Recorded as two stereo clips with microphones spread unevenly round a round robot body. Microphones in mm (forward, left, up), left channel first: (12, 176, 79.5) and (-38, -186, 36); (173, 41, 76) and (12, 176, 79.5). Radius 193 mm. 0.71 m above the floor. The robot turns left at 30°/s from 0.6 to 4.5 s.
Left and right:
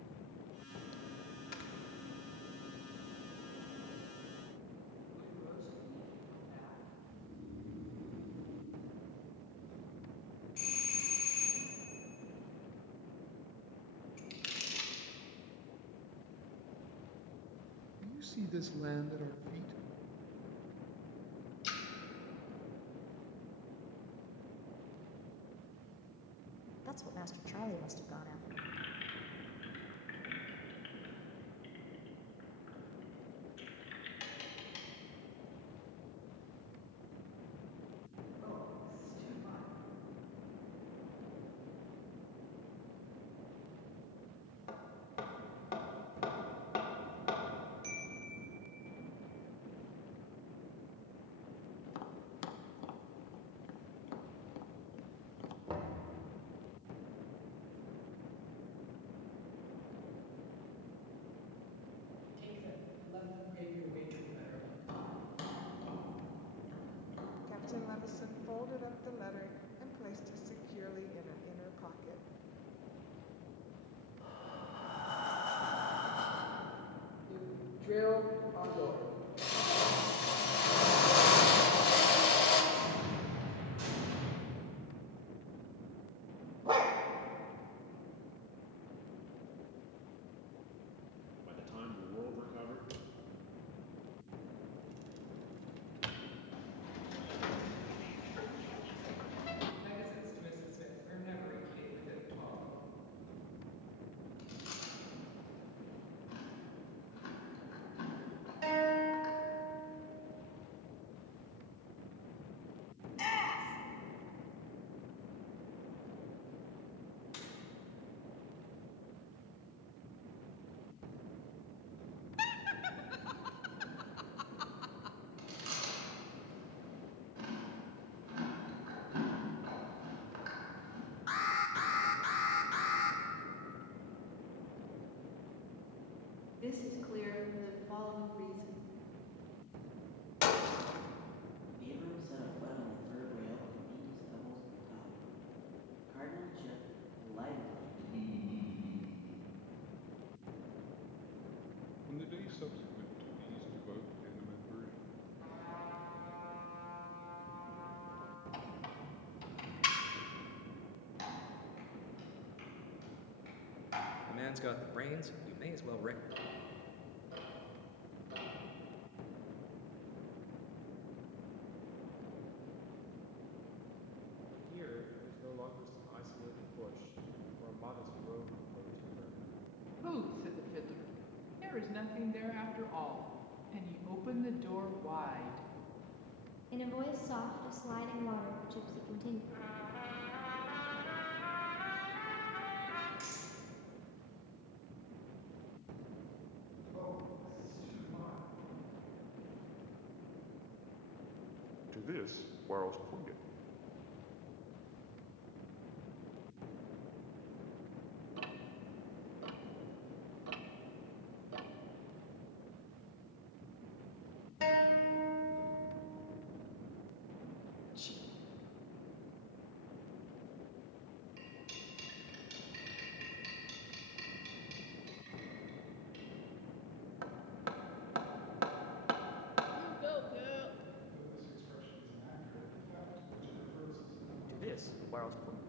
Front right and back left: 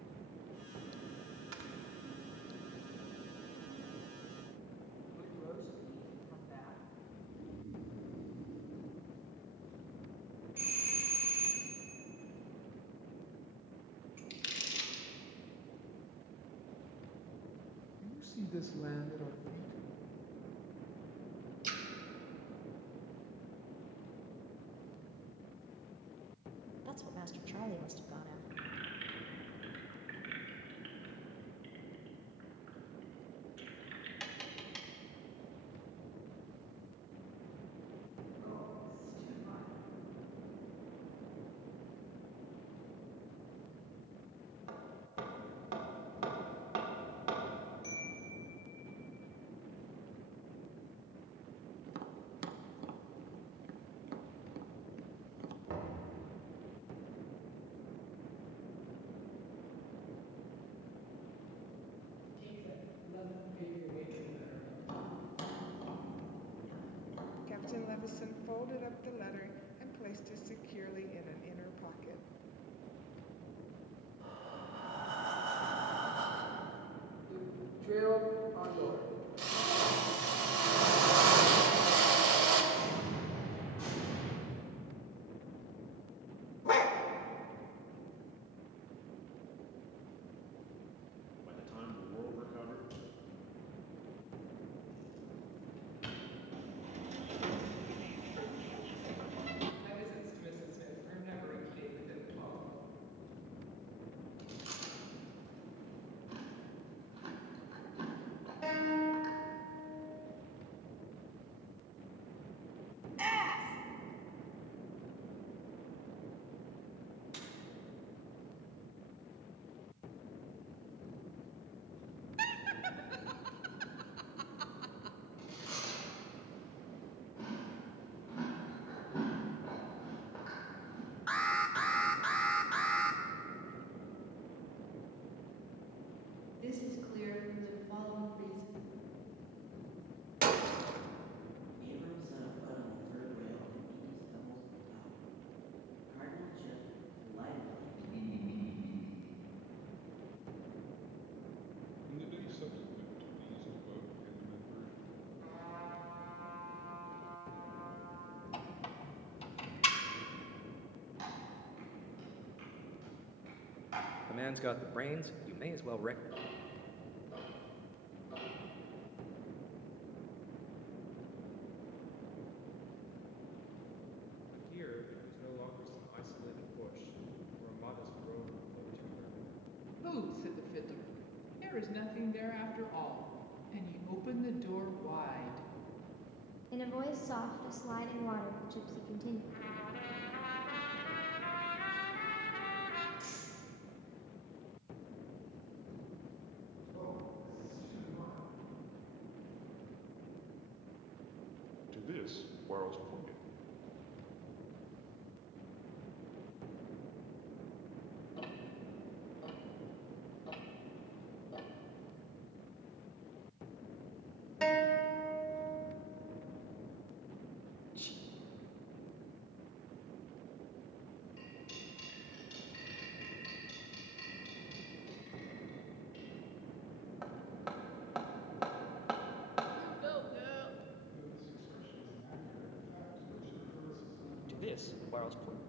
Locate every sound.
1.5 s snoring: 150° left, 1.2 m; by 1.7 s 145° left, 1.2 m
5.2 s a woman speaking: 40° left, 4 m
7.0 s snoring: 160° left, 1.5 m
10.6 s a doorbell: 60° left, 2 m
14.3 s crumpling: 5° right, 1.5 m
18.0 s a man speaking: 110° right, 0.6 m
21.6 s a splash: 90° left, 1.6 m
26.9 s a woman speaking: 170° left, 0.7 m
28.5 s keys jangling: 140° left, 1.6 m
34.2 s tapping: 50° left, 2.5 m
38.4 s a man speaking: 175° left, 3.5 m
44.7 s hammering: 150° left, 1.5 m
47.8 s a chime: 75° right, 1.9 m
51.9 s tapping: 95° left, 0.7 m
55.7 s knocking: 175° right, 1.4 m
62.4 s a man speaking: 85° right, 5 m
64.8 s tapping: 15° left, 2.5 m
67.5 s a woman speaking: straight ahead, 0.8 m
74.2 s breathing: 120° left, 2 m
77.3 s a drill: 145° left, 1.2 m
82.7 s an explosion: 120° right, 3.5 m
86.7 s a dog barking: 20° right, 0.7 m
91.5 s a man speaking: 140° right, 1.0 m
92.9 s a drawer: 95° right, 0.5 m
96.5 s a sliding door: 80° left, 0.8 m
99.8 s a woman speaking: 140° left, 4.5 m
104.4 s chewing: 80° left, 2.5 m
108.6 s a guitar: 125° right, 4 m
113.1 s a shout: 60° left, 2.0 m
117.3 s a dropped coin: 105° left, 3.5 m
122.4 s laughter: 115° left, 0.6 m
125.4 s chewing: 120° right, 3.5 m
131.3 s an alarm: 45° left, 1.3 m
136.6 s a woman speaking: 170° left, 2.5 m
140.4 s breaking glass: 90° left, 0.8 m
141.8 s a man speaking: straight behind, 1.8 m
148.0 s laughter: 10° right, 2.5 m
152.1 s a man speaking: 175° left, 0.5 m
155.4 s a trumpet: 115° left, 4.5 m
158.5 s a squeak: 20° left, 1.0 m
161.2 s typing on a keyboard: 160° right, 4 m
164.3 s a man speaking: 40° left, 0.7 m
166.3 s ticking: 115° right, 2.5 m
174.5 s a man speaking: 25° right, 0.7 m
180.0 s a woman speaking: 20° right, 1.2 m
186.7 s a woman speaking: 10° left, 0.8 m
189.5 s a trumpet: straight ahead, 0.8 m
193.2 s a dropped coin: 110° right, 4.5 m
196.9 s a man speaking: 75° right, 3.5 m
201.9 s a man speaking: 170° right, 0.5 m
208.4 s ticking: 100° right, 0.6 m
214.6 s a guitar: 45° left, 1.8 m
217.9 s whispering: 35° left, 0.6 m
221.4 s cutlery clinking: 90° right, 3 m
227.2 s hammering: 130° right, 0.8 m
229.8 s a child speaking: 155° left, 0.6 m
231.1 s a man speaking: 70° right, 5 m
234.5 s a man speaking: 5° right, 0.6 m